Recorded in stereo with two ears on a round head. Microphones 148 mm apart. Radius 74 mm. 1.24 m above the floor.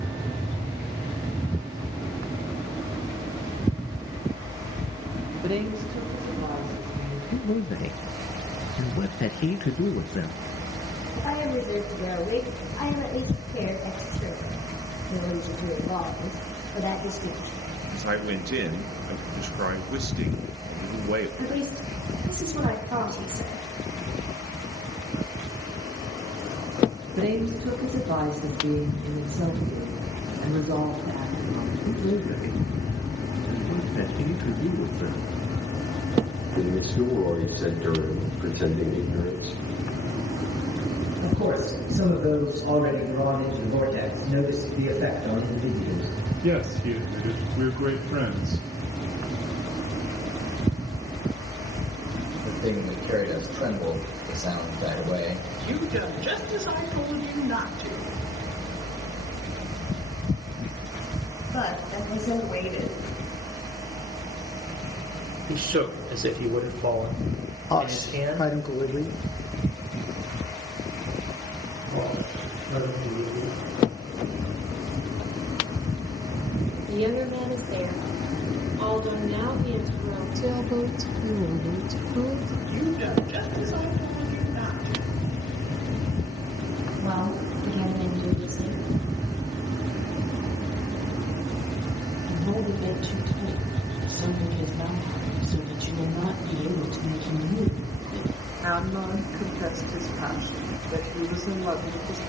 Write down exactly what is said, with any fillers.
Biggs took his advice. Who were they? And what had he to do with them? If I ever dare to wear a wig, I am at least prepared extra service. No one's very long for that distinction. As I went in, I could descry Wisting, a little whale. At least, this is what I thought he said. Biggs took his advice as being in itself good, and resolved to act upon it. Who were they? And what had he to do with them? In Miss Gilroy, said Durham, pretending ignorance. Of course, some of those already drawn into the vortex noticed the effect on individuals. Yes, he admitted. We're great friends. The thing that carried us trembled. The sound died away. You done just as I told you not to. But Mademoiselle waited. He shook as if he would have fallen. In his hand, Madame Gallipoli. The younger man is there. Although now he is grown. Sailboat, rowboat, boat. You done just as I told you not to. Well, began ambiguously. I know that they too tight, so that his mouth, so that you will not be able to make him move. Amnon confessed his passion, that he was in love with his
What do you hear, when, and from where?
5.4 s a woman speaking: 20° right (ahead or behind), 0.8 m; by 7.2 s 65° right (ahead or behind), 2.5 m
7.3 s a man speaking: 50° left (ahead or behind), 0.5 m
11.2 s a woman speaking: 25° left (ahead or behind), 5 m
17.9 s a man speaking: 65° right (ahead or behind), 0.8 m
21.4 s a woman speaking: 35° right (ahead or behind), 7 m
27.2 s a woman speaking: 65° right (ahead or behind), 1.5 m
31.9 s a man speaking: 75° left (ahead or behind), 3 m
36.5 s a man speaking: 10° right (ahead or behind), 6.5 m
41.2 s a man speaking: 65° right (ahead or behind), 5 m
46.4 s a man speaking: 55° right (ahead or behind), 1.0 m
52.5 s a man speaking: 30° right (ahead or behind), 4.5 m
55.6 s a woman speaking: 80° right, 2 m
61.5 s a woman speaking: 25° left (ahead or behind), 7 m
65.5 s a man speaking: 55° right (ahead or behind), 1.3 m
67.7 s a man speaking: 25° left (ahead or behind), 1.0 m
71.9 s a man speaking: 70° right (ahead or behind), 5.5 m
76.9 s a woman speaking: 35° right (ahead or behind), 2.5 m
80.3 s a woman speaking: 20° right (ahead or behind), 0.6 m
82.7 s a woman speaking: 50° right (ahead or behind), 4 m
87.0 s a woman speaking: 35° right (ahead or behind), 5 m
92.3 s a woman speaking: 30° right (ahead or behind), 4 m
98.6 s a woman speaking: 20° right (ahead or behind), 1.7 m